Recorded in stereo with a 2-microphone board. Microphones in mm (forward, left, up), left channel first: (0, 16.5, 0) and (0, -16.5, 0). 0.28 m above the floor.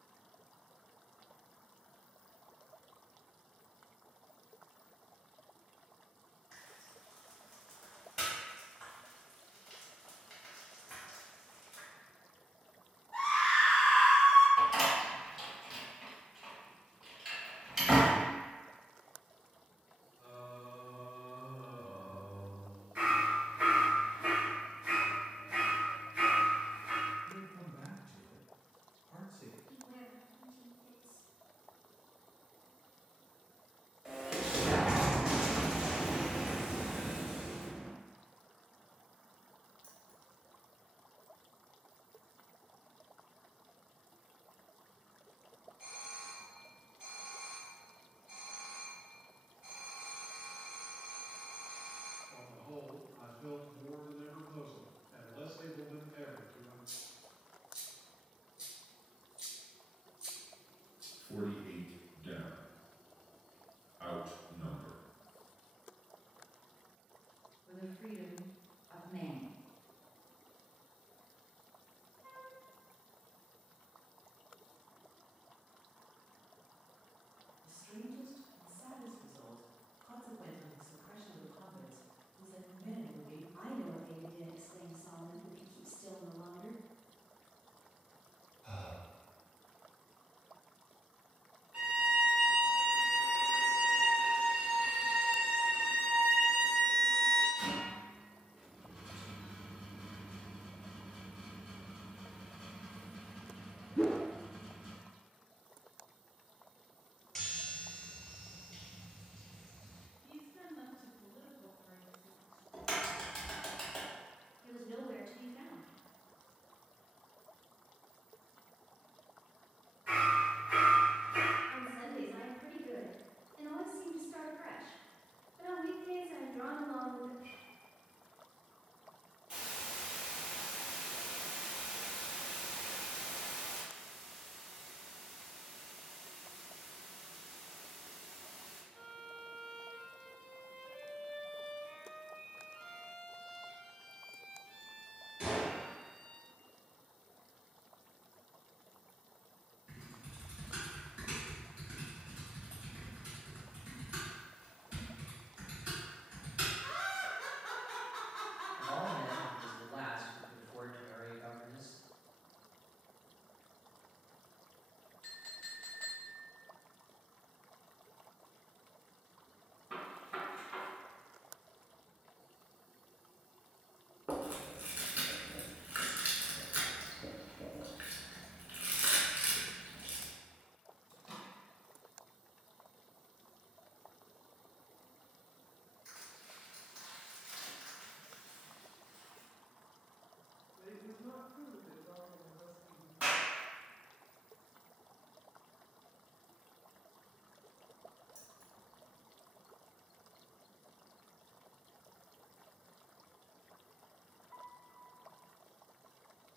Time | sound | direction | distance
6.5 | frying | centre (ahead or behind) | 1.2 m
13.1 | a scream | 30° left (ahead or behind) | 1.2 m
14.6 | a door slam | 10° right (ahead or behind) | 1.0 m
20.2 | singing | 50° right (ahead or behind) | 2.0 m
22.9 | hammering | 45° right (ahead or behind) | 1.0 m
27.2 | a man speaking | 15° left (ahead or behind) | 0.9 m
29.7 | a woman speaking | 45° right (ahead or behind) | 1.4 m
34.0 | an explosion | 20° right (ahead or behind) | 0.7 m
39.8 | keys jangling | 30° left (ahead or behind) | 0.7 m
45.8 | a doorbell | 35° right (ahead or behind) | 1.7 m
52.3 | a man speaking | 25° right (ahead or behind) | 1.7 m
56.9 | a dropped coin | 25° right (ahead or behind) | 1.1 m
61.2 | a man speaking | 30° right (ahead or behind) | 1.2 m
67.7 | a woman speaking | 25° left (ahead or behind) | 0.9 m
72.2 | a flute | 30° right (ahead or behind) | 0.6 m
77.6 | a woman speaking | 45° right (ahead or behind) | 1.3 m
83.5 | a woman speaking | 15° left (ahead or behind) | 1.0 m
88.6 | breathing | 25° left (ahead or behind) | 0.7 m
91.7 | a violin | 35° right (ahead or behind) | 0.6 m
97.6 | a rattle | 30° right (ahead or behind) | 1.5 m
104.0 | a whoosh | 25° left (ahead or behind) | 1.3 m
107.3 | a chime | 15° left (ahead or behind) | 0.6 m
110.2 | a woman speaking | 30° left (ahead or behind) | 1.5 m
112.7 | a crack | 10° left (ahead or behind) | 1.0 m
114.6 | a woman speaking | 30° right (ahead or behind) | 1.6 m
120.1 | hammering | 55° right (ahead or behind) | 1.5 m
121.7 | a woman speaking | 55° right (ahead or behind) | 1.9 m
127.4 | a guitar | 70° right (ahead or behind) | 1.7 m
129.5 | a hiss | 30° right (ahead or behind) | 1.1 m
133.9 | a hiss | centre (ahead or behind) | 0.8 m
138.9 | a violin | 10° left (ahead or behind) | 0.9 m
145.4 | a gunshot | 35° right (ahead or behind) | 1.2 m
149.9 | typing on a keyboard | 40° right (ahead or behind) | 1.7 m
156.8 | laughter | 10° left (ahead or behind) | 0.9 m
158.8 | a man speaking | 15° right (ahead or behind) | 1.4 m
165.2 | a clink | 30° left (ahead or behind) | 1.0 m
169.9 | a gunshot | 25° right (ahead or behind) | 1.8 m
174.3 | chewing | 70° right (ahead or behind) | 0.6 m
181.1 | a microwave | 15° right (ahead or behind) | 0.7 m
186.1 | crushing | 30° right (ahead or behind) | 1.8 m
190.8 | a woman speaking | 10° right (ahead or behind) | 1.4 m
193.2 | a clap | 50° right (ahead or behind) | 1.8 m
198.3 | keys jangling | 15° right (ahead or behind) | 1.5 m
204.5 | a piano | 35° left (ahead or behind) | 0.6 m